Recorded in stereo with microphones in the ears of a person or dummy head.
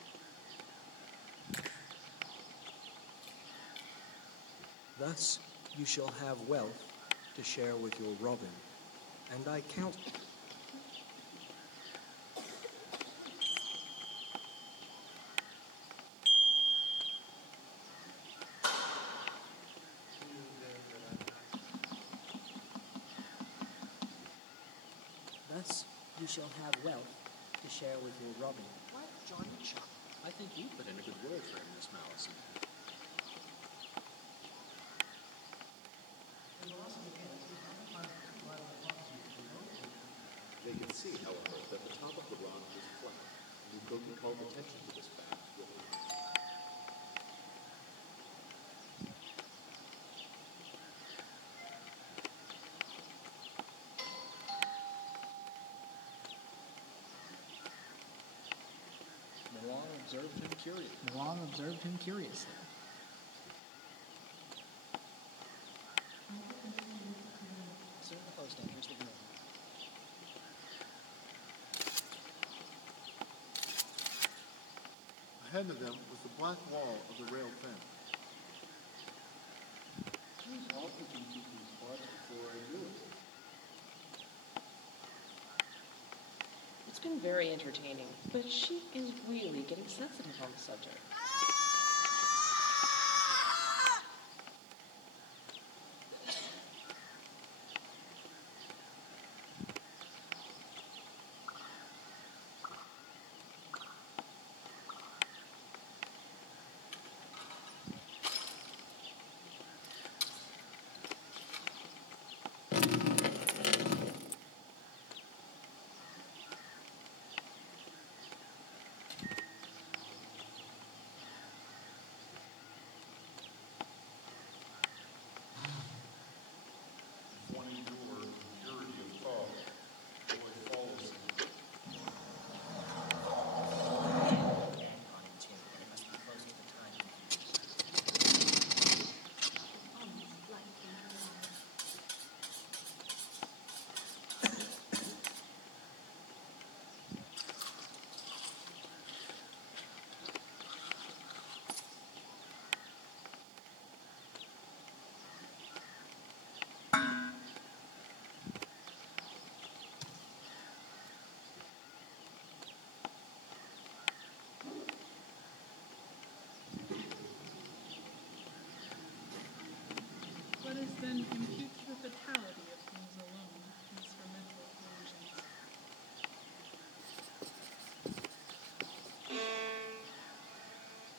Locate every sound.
1.5 s a crack: 35° left (ahead or behind), 9.5 m
5.0 s a man speaking: 60° left (ahead or behind), 0.6 m
10.1 s a cough: 70° left (ahead or behind), 2.5 m
13.4 s a chime: 50° left (ahead or behind), 2.5 m
18.6 s a clap: 80° left, 6.5 m
20.1 s a man speaking: 80° left, 4 m
21.5 s tapping: 75° left (ahead or behind), 1.5 m
25.4 s a man speaking: 65° left (ahead or behind), 1.1 m
28.9 s a man speaking: 50° left (ahead or behind), 1.8 m
30.2 s a man speaking: 45° left (ahead or behind), 1.3 m
36.6 s a man speaking: 30° left (ahead or behind), 7 m
40.6 s a man speaking: 70° left (ahead or behind), 3 m
45.9 s a doorbell: 55° left (ahead or behind), 2.5 m
51.5 s a flute: 30° left (ahead or behind), 8 m
54.0 s a doorbell: 55° left (ahead or behind), 7.5 m
59.5 s a man speaking: 45° left (ahead or behind), 1.6 m
61.0 s a man speaking: 15° right (ahead or behind), 1.1 m
66.3 s a woman speaking: 60° left (ahead or behind), 8 m
68.0 s a man speaking: 35° left (ahead or behind), 1.0 m
71.7 s a camera shutter: 15° left (ahead or behind), 1.3 m
75.4 s a man speaking: 65° left (ahead or behind), 1.3 m
80.4 s a man speaking: 50° left (ahead or behind), 3.5 m
86.9 s a woman speaking: 35° left (ahead or behind), 1.5 m
91.1 s a shout: 70° left (ahead or behind), 1.5 m
96.1 s a sneeze: 75° left (ahead or behind), 6.5 m
101.5 s a pop: 70° left (ahead or behind), 8 m
106.9 s crushing: 45° left (ahead or behind), 5.5 m
112.7 s dripping: 45° left (ahead or behind), 0.8 m
119.0 s a microwave: 20° left (ahead or behind), 3 m
125.5 s a phone buzzing: 55° left (ahead or behind), 3.5 m
127.3 s a man speaking: 85° left, 6.5 m
130.3 s ticking: 60° right (ahead or behind), 0.7 m
131.8 s a whoosh: 85° left, 6.5 m
134.8 s a man speaking: 65° left (ahead or behind), 6 m
137.3 s tape being pulled: 65° left (ahead or behind), 2.5 m
139.7 s a woman speaking: 85° left, 6 m
141.1 s cutlery clinking: 30° left (ahead or behind), 1.9 m
144.4 s a cough: 70° left (ahead or behind), 2.5 m
147.4 s chewing: 45° left (ahead or behind), 3 m
151.7 s a dropped coin: 70° left (ahead or behind), 6 m
156.9 s dishes clattering: 25° left (ahead or behind), 1.7 m
159.8 s a crack: 25° left (ahead or behind), 4 m
164.6 s a whoosh: 30° left (ahead or behind), 8 m
166.7 s a child speaking: 55° right (ahead or behind), 0.7 m
170.6 s a woman speaking: 10° left (ahead or behind), 2.5 m
177.0 s writing: 15° right (ahead or behind), 0.8 m
179.3 s a violin: 35° right (ahead or behind), 0.9 m